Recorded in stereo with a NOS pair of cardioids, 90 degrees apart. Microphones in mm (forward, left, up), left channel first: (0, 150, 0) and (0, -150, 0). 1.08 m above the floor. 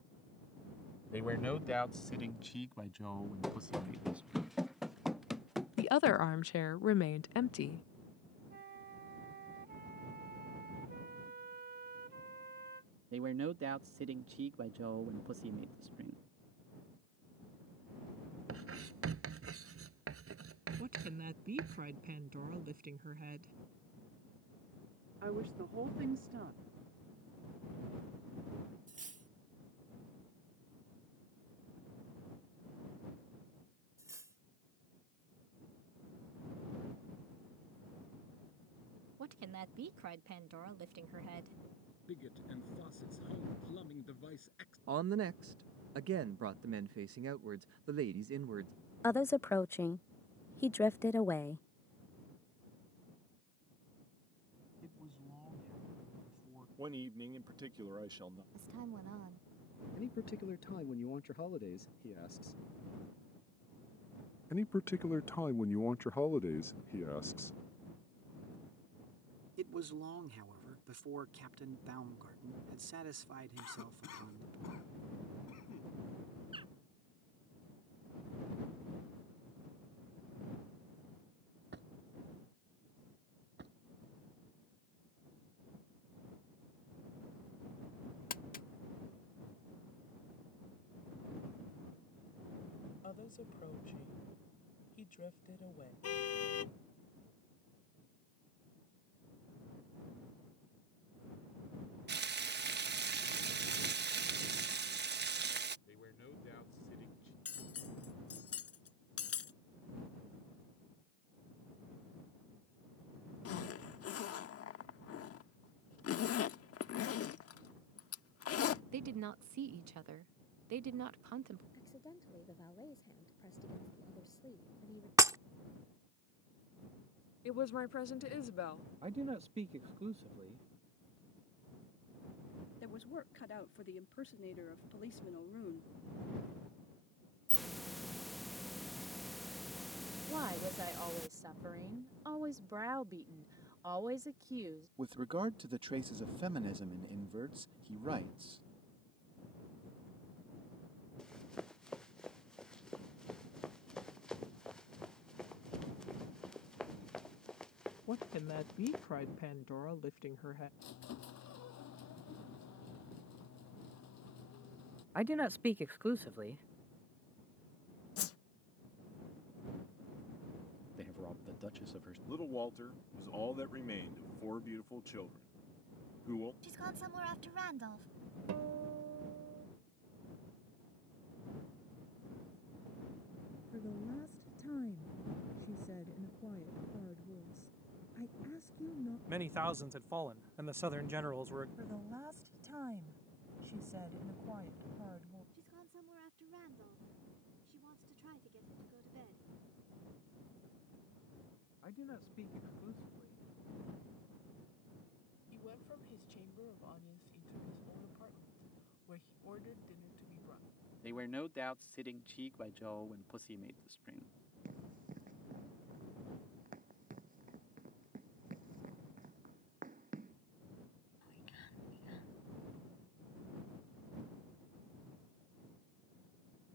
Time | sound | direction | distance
1.1 | a man speaking | 5° left | ?
3.4 | running footsteps | straight ahead | ?
5.8 | a woman speaking | 55° left | ?
8.5 | a flute | 35° right | ?
13.1 | a man speaking | 50° right | ?
18.5 | writing | 50° right | ?
20.8 | a woman speaking | 30° right | ?
25.2 | a woman speaking | 40° right | ?
28.9 | cutlery clinking | 25° right | ?
34.0 | cutlery clinking | 10° right | ?
39.2 | a woman speaking | 65° right | ?
42.1 | a man speaking | 45° left | ?
44.9 | a woman speaking | 50° right | ?
49.0 | a woman speaking | 10° left | ?
54.8 | a man speaking | straight ahead | ?
56.8 | a man speaking | 15° right | ?
58.5 | a woman speaking | 65° right | ?
60.0 | a man speaking | 35° left | ?
64.5 | a man speaking | 10° left | ?
69.6 | a man speaking | 60° right | ?
73.6 | a cough | 60° left | ?
76.5 | a bird | 15° right | ?
81.7 | a drawer | 35° right | ?
88.3 | crumpling | 30° left | ?
93.0 | a woman speaking | 30° left | ?
96.0 | a car horn | 55° left | ?
102.1 | frying | 35° right | ?
105.9 | a man speaking | 45° left | ?
107.5 | cutlery clinking | 50° left | ?
113.5 | a zipper | 55° left | ?
118.9 | a woman speaking | 65° right | ?
121.7 | a woman speaking | 10° left | ?
125.2 | breaking glass | 10° right | ?
127.5 | a woman speaking | 60° left | ?
129.0 | a man speaking | 20° right | ?
132.8 | a woman speaking | 40° left | ?
137.5 | a hiss | straight ahead | ?
140.3 | a woman speaking | 10° right | ?
145.0 | a man speaking | 20° right | ?
151.2 | running footsteps | 5° left | ?
158.1 | a woman speaking | 70° left | ?
160.8 | a squeak | 65° left | ?
165.2 | a man speaking | 5° right | ?
168.2 | a whoosh | 50° left | ?
171.0 | a man speaking | straight ahead | ?
172.3 | a man speaking | 10° left | ?
176.6 | a woman speaking | 50° right | ?
178.5 | a guitar | 70° right | ?
183.7 | a woman speaking | 10° left | ?
189.3 | a man speaking | 10° right | ?
191.8 | a woman speaking | 10° right | ?
195.5 | a woman speaking | 55° right | ?
201.8 | a man speaking | 65° left | ?
205.5 | a woman speaking | 70° left | ?
211.0 | a man speaking | 5° left | ?
214.7 | running footsteps | 30° right | ?
221.2 | whispering | 60° left | ?